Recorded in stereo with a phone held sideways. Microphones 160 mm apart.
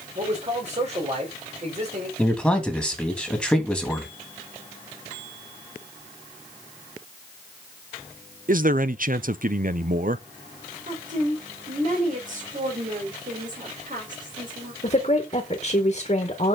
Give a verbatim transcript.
what was called social life existing... In reply to this speech, a treat was ordered. Is there any chance of getting any more? Captain, many extraordinary things have passed since... With a great effort, she restrained all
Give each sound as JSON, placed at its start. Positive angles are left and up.
{"t": 0.1, "sound": "a man speaking", "side_deg": -45, "distance_m": 4.5}
{"t": 2.2, "sound": "a man speaking", "side_deg": 5, "distance_m": 2.5}
{"t": 8.5, "sound": "a man speaking", "side_deg": -60, "distance_m": 0.6}
{"t": 10.9, "sound": "a woman speaking", "side_deg": -55, "distance_m": 4.5}
{"t": 14.8, "sound": "a woman speaking", "side_deg": 45, "distance_m": 1.7}